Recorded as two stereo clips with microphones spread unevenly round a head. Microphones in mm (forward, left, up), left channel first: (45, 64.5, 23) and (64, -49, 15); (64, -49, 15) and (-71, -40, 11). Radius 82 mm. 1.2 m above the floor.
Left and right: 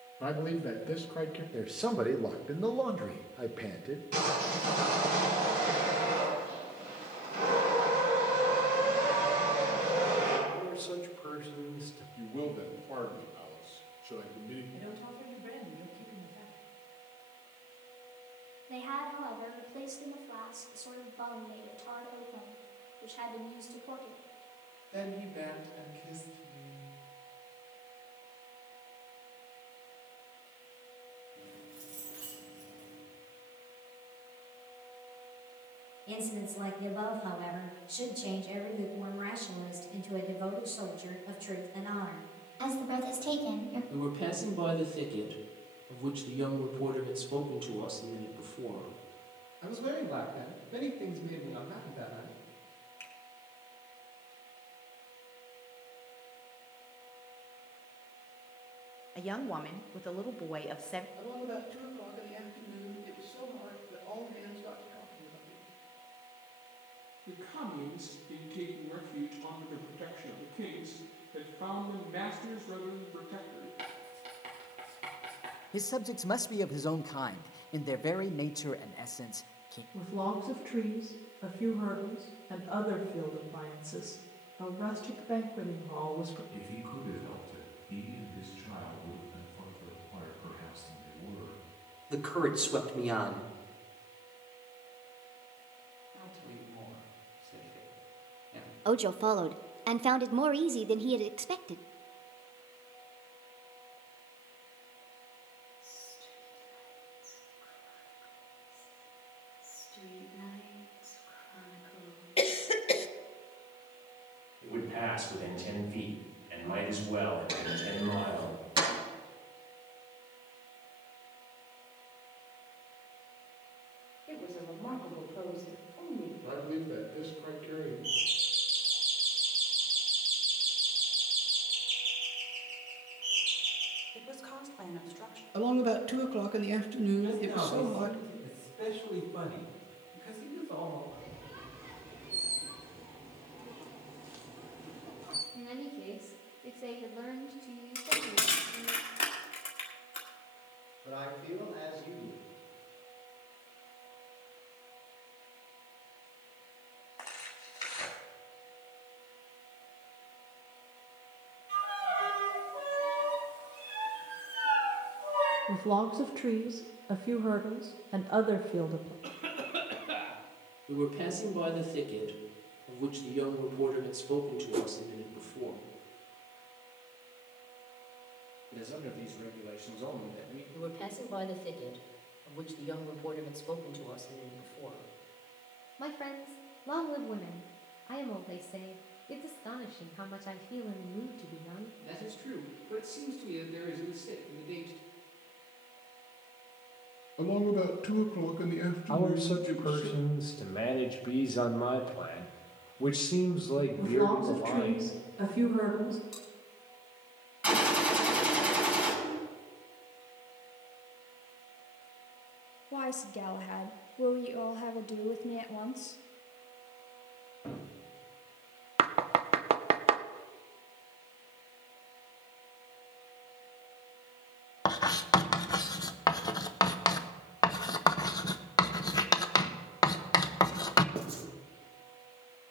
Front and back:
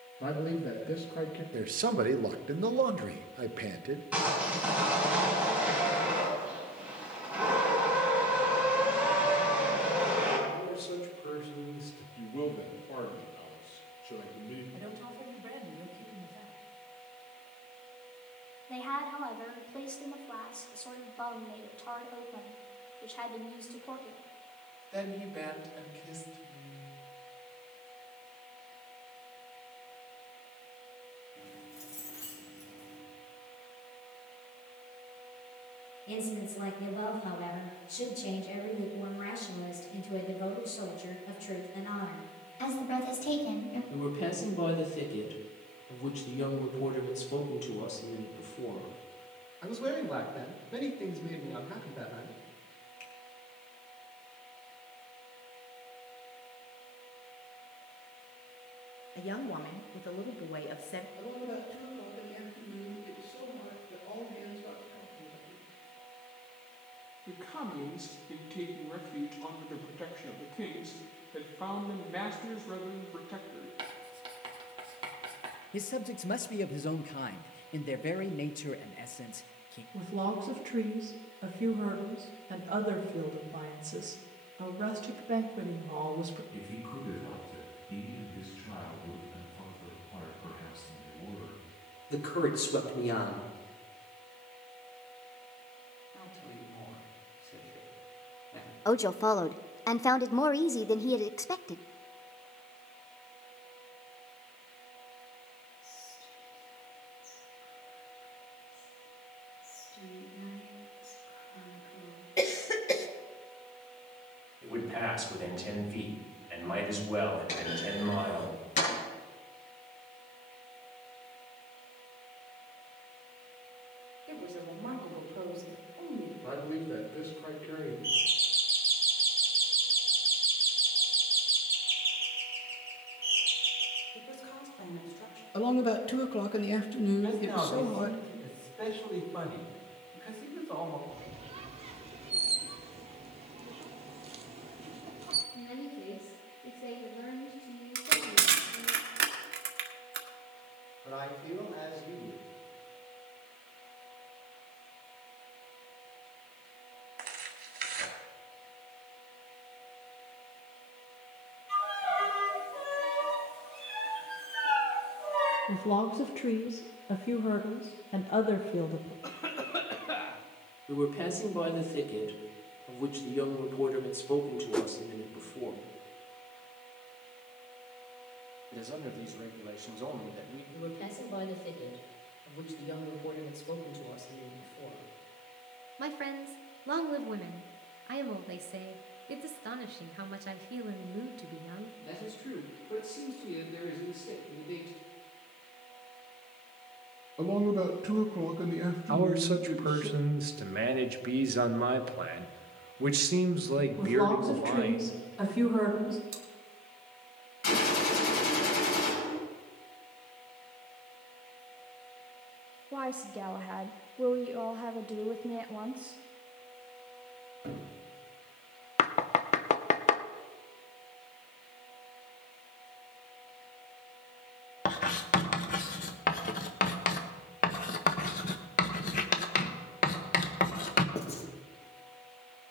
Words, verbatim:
I believe that this criteria... There's somebody locked in the laundry, I panted. For such persons, you will then pardon me, Alice. Should I continue? I don't offer you bread, you don't keep in the fat. They had, however, placed in the flask a sort of bung made of tarred oakum, which had been used to cork it. Then he bent and kissed me. Incidents like the above, however, should change every lukewarm rationalist into a devoted soldier of truth and honor. As the breath is taken, we were passing by the thicket, of which the young reporter had spoken to us a minute before. I was wearing black then. Many things made me unhappy that night. A young woman with a little boy of seven... Along about two o'clock in the afternoon, it was so hot that all hands got talking about it. The communists, in taking refuge under the protection of the kings, had found them masters rather than protectors. His subjects must be of his own kind, in their very nature and essence. King. With logs of trees, a few hurdles, and other field appliances, a rustic banqueting hall was prepared. If he could have helped it, he and his child would have been farther apart perhaps than they were. The courage swept me on. I'll tell you more, said he. Ojo followed, and found it more easy than he had expected. It would pass within ten feet, and might as well have been ten miles. It was a remarkable prose, only. I believe that this criterion. It was caused by an obstruction. Along about two o'clock in the afternoon, Just it was so hot. Especially funny, because he was almost. In any case, if they had learned to use technique. But I feel as you do. With logs of trees, a few hurdles, and other field appliances. We were passing by the thicket, of which the young reporter had spoken to us a minute before. It is under these regulations only that we... We were passing by the thicket, of which the young reporter had spoken to us a minute before. My friends, long live women. I am old, they say. It's astonishing how much I feel in the mood to be young. That is true, but it seems to me that there is a mistake in the date. Along about two o'clock in the afternoon... How are such persons to manage bees on my plan, which seems like with logs of trees, a few hurdles. Why, said Galahad, will you all have a duel with me at once?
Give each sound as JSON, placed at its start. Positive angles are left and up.
{"t": 0.2, "sound": "a man speaking", "azimuth_deg": 25, "distance_m": 1.9}
{"t": 1.5, "sound": "a man speaking", "azimuth_deg": -165, "distance_m": 0.9}
{"t": 4.1, "sound": "sawing", "azimuth_deg": -105, "distance_m": 7.5}
{"t": 10.5, "sound": "a man speaking", "azimuth_deg": 25, "distance_m": 3.5}
{"t": 12.2, "sound": "a man speaking", "azimuth_deg": -25, "distance_m": 5.5}
{"t": 14.7, "sound": "a woman speaking", "azimuth_deg": -120, "distance_m": 5.5}
{"t": 18.7, "sound": "a woman speaking", "azimuth_deg": -85, "distance_m": 3.0}
{"t": 24.9, "sound": "a woman speaking", "azimuth_deg": -95, "distance_m": 6.5}
{"t": 31.4, "sound": "keys jangling", "azimuth_deg": -70, "distance_m": 5.5}
{"t": 36.1, "sound": "a woman speaking", "azimuth_deg": -35, "distance_m": 5.5}
{"t": 42.6, "sound": "a woman speaking", "azimuth_deg": -35, "distance_m": 7.5}
{"t": 43.9, "sound": "a woman speaking", "azimuth_deg": -40, "distance_m": 2.5}
{"t": 49.6, "sound": "a man speaking", "azimuth_deg": -90, "distance_m": 5.0}
{"t": 53.0, "sound": "a finger snap", "azimuth_deg": 30, "distance_m": 4.5}
{"t": 59.1, "sound": "a woman speaking", "azimuth_deg": 15, "distance_m": 0.8}
{"t": 61.2, "sound": "a man speaking", "azimuth_deg": -40, "distance_m": 3.5}
{"t": 67.3, "sound": "a man speaking", "azimuth_deg": -90, "distance_m": 2.0}
{"t": 73.8, "sound": "writing", "azimuth_deg": -130, "distance_m": 2.5}
{"t": 75.7, "sound": "a man speaking", "azimuth_deg": 40, "distance_m": 0.6}
{"t": 79.9, "sound": "a woman speaking", "azimuth_deg": -160, "distance_m": 1.7}
{"t": 86.5, "sound": "a man speaking", "azimuth_deg": -60, "distance_m": 7.0}
{"t": 92.1, "sound": "a man speaking", "azimuth_deg": 0, "distance_m": 3.0}
{"t": 96.1, "sound": "a man speaking", "azimuth_deg": -70, "distance_m": 3.5}
{"t": 98.8, "sound": "a woman speaking", "azimuth_deg": -70, "distance_m": 0.5}
{"t": 105.8, "sound": "whispering", "azimuth_deg": 35, "distance_m": 2.5}
{"t": 112.4, "sound": "a cough", "azimuth_deg": 65, "distance_m": 1.2}
{"t": 114.6, "sound": "a man speaking", "azimuth_deg": -95, "distance_m": 7.5}
{"t": 117.5, "sound": "a clunk", "azimuth_deg": -35, "distance_m": 6.5}
{"t": 124.3, "sound": "a woman speaking", "azimuth_deg": 175, "distance_m": 2.5}
{"t": 126.4, "sound": "a man speaking", "azimuth_deg": -75, "distance_m": 5.0}
{"t": 128.0, "sound": "a doorbell", "azimuth_deg": -115, "distance_m": 4.0}
{"t": 134.1, "sound": "a woman speaking", "azimuth_deg": 5, "distance_m": 4.5}
{"t": 135.5, "sound": "a man speaking", "azimuth_deg": -55, "distance_m": 1.7}
{"t": 137.2, "sound": "a man speaking", "azimuth_deg": -85, "distance_m": 6.5}
{"t": 141.1, "sound": "a squeak", "azimuth_deg": -155, "distance_m": 1.0}
{"t": 145.5, "sound": "a woman speaking", "azimuth_deg": -5, "distance_m": 2.0}
{"t": 147.9, "sound": "crushing", "azimuth_deg": 155, "distance_m": 1.4}
{"t": 151.0, "sound": "a man speaking", "azimuth_deg": -70, "distance_m": 7.0}
{"t": 157.2, "sound": "tearing paper", "azimuth_deg": 165, "distance_m": 1.8}
{"t": 161.7, "sound": "a violin", "azimuth_deg": -90, "distance_m": 7.0}
{"t": 165.7, "sound": "a woman speaking", "azimuth_deg": -35, "distance_m": 0.9}
{"t": 169.2, "sound": "a cough", "azimuth_deg": -70, "distance_m": 1.8}
{"t": 170.9, "sound": "a woman speaking", "azimuth_deg": -75, "distance_m": 3.0}
{"t": 174.7, "sound": "a whoosh", "azimuth_deg": -90, "distance_m": 0.8}
{"t": 178.7, "sound": "a man speaking", "azimuth_deg": -120, "distance_m": 2.5}
{"t": 180.7, "sound": "a woman speaking", "azimuth_deg": 20, "distance_m": 4.5}
{"t": 186.0, "sound": "a woman speaking", "azimuth_deg": 170, "distance_m": 0.7}
{"t": 192.0, "sound": "a man speaking", "azimuth_deg": -60, "distance_m": 3.0}
{"t": 197.4, "sound": "a man speaking", "azimuth_deg": 105, "distance_m": 0.9}
{"t": 199.1, "sound": "a man speaking", "azimuth_deg": 165, "distance_m": 1.1}
{"t": 204.0, "sound": "a woman speaking", "azimuth_deg": -100, "distance_m": 7.5}
{"t": 206.3, "sound": "chewing", "azimuth_deg": -170, "distance_m": 2.0}
{"t": 207.6, "sound": "a gunshot", "azimuth_deg": -5, "distance_m": 6.0}
{"t": 212.9, "sound": "a woman speaking", "azimuth_deg": 95, "distance_m": 0.9}
{"t": 217.6, "sound": "a cupboard door", "azimuth_deg": 170, "distance_m": 3.0}
{"t": 219.0, "sound": "knocking", "azimuth_deg": -45, "distance_m": 0.5}
{"t": 224.8, "sound": "writing", "azimuth_deg": 40, "distance_m": 0.8}
{"t": 231.2, "sound": "writing", "azimuth_deg": -45, "distance_m": 1.5}